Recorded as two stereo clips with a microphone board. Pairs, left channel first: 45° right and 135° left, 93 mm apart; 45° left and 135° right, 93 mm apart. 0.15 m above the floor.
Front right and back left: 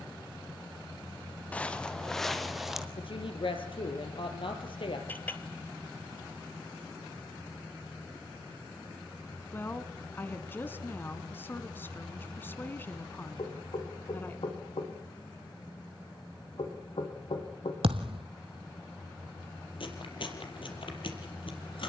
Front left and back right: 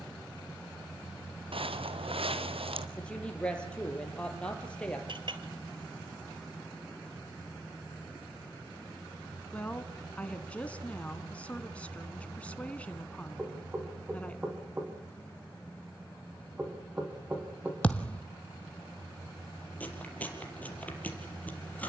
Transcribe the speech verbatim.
But you need rest too, and ought not to stay up. Well, I have just now a sort of strange persuasion upon me that I...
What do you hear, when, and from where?
1.5 s footsteps: 120° right, 2.5 m; by 2.9 s 140° right, 2.5 m
3.0 s a woman speaking: 30° right, 4.5 m
5.1 s a clink: 115° right, 2 m
9.5 s a woman speaking: 10° right, 1.4 m
13.4 s knocking: 65° right, 4.5 m
17.8 s a thud: 120° left, 1.5 m
19.8 s chewing: 30° right, 4.5 m